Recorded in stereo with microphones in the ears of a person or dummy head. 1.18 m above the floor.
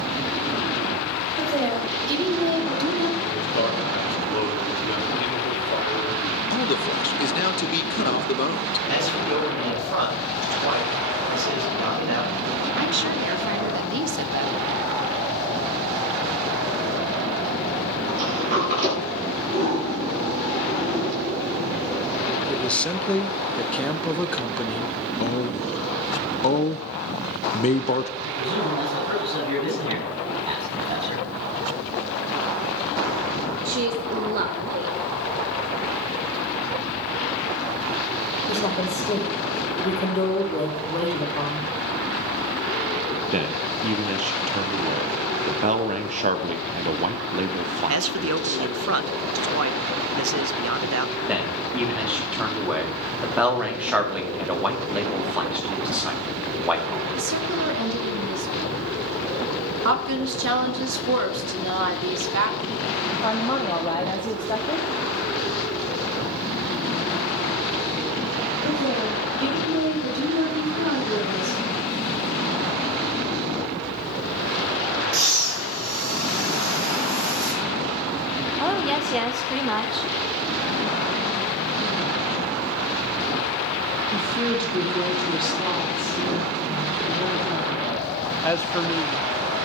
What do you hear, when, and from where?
1.4 s a woman speaking: 20° right (ahead or behind), 4 m; by 3.1 s 25° right (ahead or behind), 2.5 m
3.2 s a man speaking: 60° left (ahead or behind), 2.5 m
6.5 s a man speaking: 50° left (ahead or behind), 1.0 m
8.9 s a man speaking: 85° right, 5.5 m
12.8 s a woman speaking: 65° right (ahead or behind), 1.5 m
18.1 s a sliding door: 45° right (ahead or behind), 7.5 m
22.5 s a man speaking: 10° left (ahead or behind), 0.6 m
25.2 s a man speaking: 35° left (ahead or behind), 0.6 m
28.2 s a man speaking: 35° right (ahead or behind), 8.5 m
33.6 s a woman speaking: 45° right (ahead or behind), 0.9 m
38.5 s a woman speaking: 35° left (ahead or behind), 2.5 m
43.3 s a man speaking: 40° right (ahead or behind), 0.7 m
47.9 s a man speaking: 75° right (ahead or behind), 0.8 m
51.3 s a man speaking: 5° right (ahead or behind), 2 m
57.1 s a woman speaking: 65° right (ahead or behind), 2 m
63.0 s a woman speaking: 25° left (ahead or behind), 1.0 m
68.6 s a woman speaking: 75° right (ahead or behind), 7.5 m
75.1 s breathing: 80° right, 4.5 m
78.6 s a woman speaking: centre (ahead or behind), 1.6 m
84.1 s a woman speaking: 25° right (ahead or behind), 3 m
88.4 s a man speaking: 15° left (ahead or behind), 0.5 m